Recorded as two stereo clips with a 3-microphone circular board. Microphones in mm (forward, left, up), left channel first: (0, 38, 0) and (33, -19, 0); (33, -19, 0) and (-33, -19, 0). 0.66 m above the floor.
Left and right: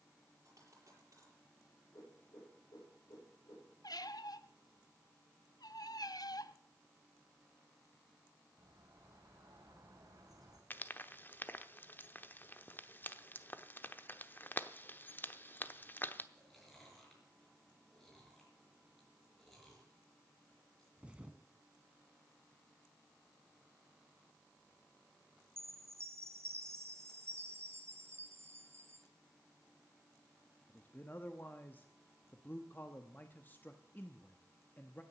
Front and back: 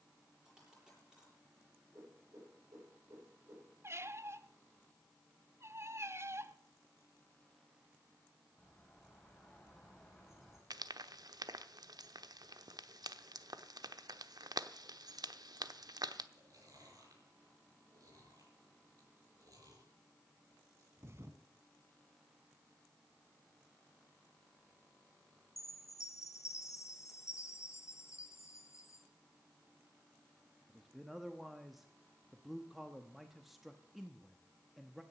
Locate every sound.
0.4 s a dropped coin: 100° right, 8.5 m
1.9 s a whoosh: 140° left, 6 m
3.8 s a squeak: 135° left, 0.6 m
8.6 s a bird: 90° right, 4.5 m
10.7 s frying: straight behind, 0.8 m
16.4 s chewing: 150° right, 5.5 m
21.0 s a thud: 130° right, 1.7 m
25.6 s a chime: 20° right, 1.6 m
30.7 s a man speaking: 95° left, 1.1 m